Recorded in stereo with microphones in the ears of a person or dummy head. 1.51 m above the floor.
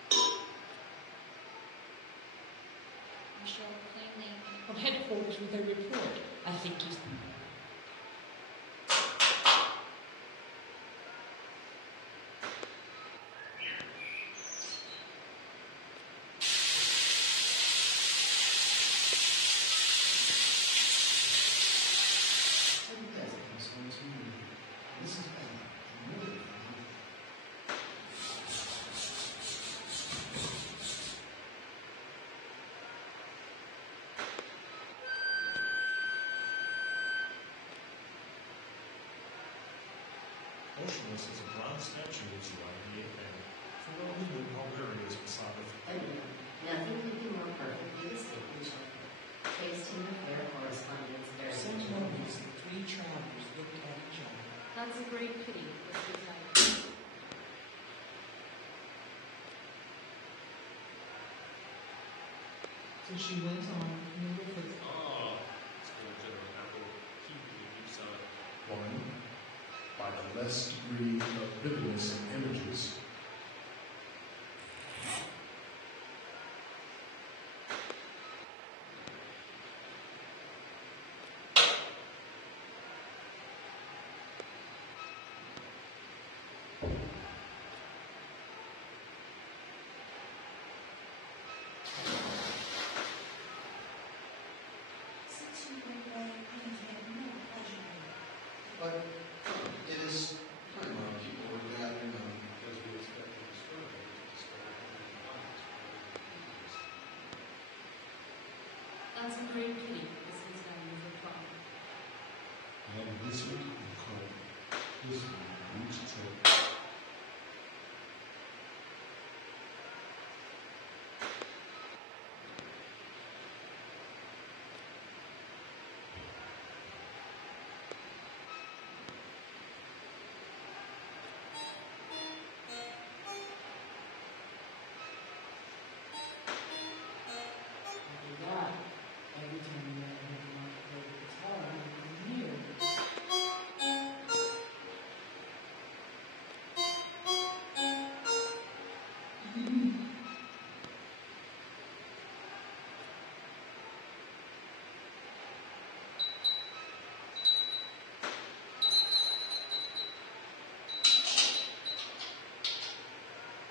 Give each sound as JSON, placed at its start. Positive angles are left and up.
{"t": 0.1, "sound": "a cowbell", "side_deg": -65, "distance_m": 0.6}
{"t": 3.4, "sound": "a woman speaking", "side_deg": -65, "distance_m": 0.5}
{"t": 4.7, "sound": "a woman speaking", "side_deg": -35, "distance_m": 0.5}
{"t": 7.0, "sound": "a cupboard door", "side_deg": 70, "distance_m": 1.0}
{"t": 8.9, "sound": "a clap", "side_deg": -5, "distance_m": 1.1}
{"t": 13.3, "sound": "a bird", "side_deg": -55, "distance_m": 1.4}
{"t": 16.4, "sound": "frying", "side_deg": -35, "distance_m": 1.1}
{"t": 22.8, "sound": "a man speaking", "side_deg": -75, "distance_m": 1.1}
{"t": 27.8, "sound": "a whoosh", "side_deg": -15, "distance_m": 1.0}
{"t": 30.1, "sound": "keys jangling", "side_deg": -50, "distance_m": 0.5}
{"t": 35.0, "sound": "a flute", "side_deg": 25, "distance_m": 0.6}
{"t": 40.8, "sound": "a man speaking", "side_deg": 85, "distance_m": 0.7}
{"t": 45.9, "sound": "a woman speaking", "side_deg": -25, "distance_m": 1.8}
{"t": 51.4, "sound": "a woman speaking", "side_deg": -40, "distance_m": 0.6}
{"t": 54.8, "sound": "a woman speaking", "side_deg": 10, "distance_m": 0.6}
{"t": 56.5, "sound": "breaking glass", "side_deg": -15, "distance_m": 1.1}
{"t": 63.0, "sound": "a woman speaking", "side_deg": 0, "distance_m": 0.9}
{"t": 64.8, "sound": "a man speaking", "side_deg": 70, "distance_m": 0.6}
{"t": 68.7, "sound": "a man speaking", "side_deg": 15, "distance_m": 0.7}
{"t": 74.6, "sound": "a zipper", "side_deg": -50, "distance_m": 0.5}
{"t": 81.6, "sound": "a clap", "side_deg": -30, "distance_m": 0.7}
{"t": 86.8, "sound": "a thud", "side_deg": -45, "distance_m": 1.9}
{"t": 91.8, "sound": "a splash", "side_deg": 20, "distance_m": 0.8}
{"t": 95.3, "sound": "a woman speaking", "side_deg": 5, "distance_m": 1.1}
{"t": 98.8, "sound": "a man speaking", "side_deg": -20, "distance_m": 1.6}
{"t": 102.5, "sound": "a man speaking", "side_deg": 50, "distance_m": 1.0}
{"t": 109.1, "sound": "a woman speaking", "side_deg": 65, "distance_m": 1.0}
{"t": 112.9, "sound": "a man speaking", "side_deg": -65, "distance_m": 0.9}
{"t": 116.4, "sound": "breaking glass", "side_deg": 20, "distance_m": 0.7}
{"t": 126.1, "sound": "footsteps", "side_deg": 5, "distance_m": 1.6}
{"t": 131.5, "sound": "a ringtone", "side_deg": 15, "distance_m": 0.8}
{"t": 138.0, "sound": "a woman speaking", "side_deg": 55, "distance_m": 0.8}
{"t": 142.8, "sound": "a ringtone", "side_deg": 55, "distance_m": 1.2}
{"t": 149.4, "sound": "a giggle", "side_deg": -5, "distance_m": 1.8}
{"t": 156.2, "sound": "a bell", "side_deg": -55, "distance_m": 0.9}
{"t": 161.0, "sound": "crushing", "side_deg": 20, "distance_m": 1.1}